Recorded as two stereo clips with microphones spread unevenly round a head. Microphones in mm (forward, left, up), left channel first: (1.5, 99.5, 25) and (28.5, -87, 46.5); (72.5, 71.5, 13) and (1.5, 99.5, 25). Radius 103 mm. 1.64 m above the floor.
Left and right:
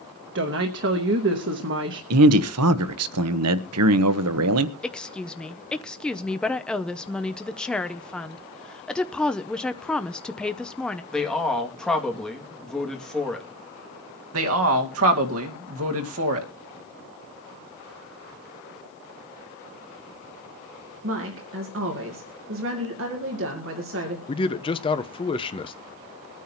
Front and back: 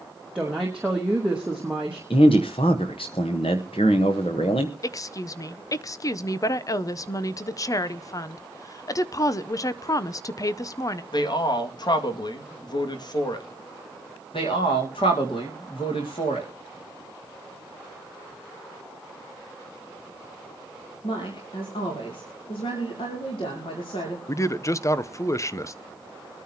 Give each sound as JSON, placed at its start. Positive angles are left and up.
{"t": 0.3, "sound": "a woman speaking", "azimuth_deg": -115, "distance_m": 1.0}
{"t": 2.1, "sound": "a man speaking", "azimuth_deg": -80, "distance_m": 0.9}
{"t": 4.8, "sound": "a woman speaking", "azimuth_deg": 5, "distance_m": 0.6}
{"t": 11.1, "sound": "a man speaking", "azimuth_deg": 10, "distance_m": 2.0}
{"t": 14.3, "sound": "a man speaking", "azimuth_deg": -70, "distance_m": 2.0}
{"t": 21.0, "sound": "a woman speaking", "azimuth_deg": -60, "distance_m": 2.5}
{"t": 24.3, "sound": "a man speaking", "azimuth_deg": 30, "distance_m": 0.8}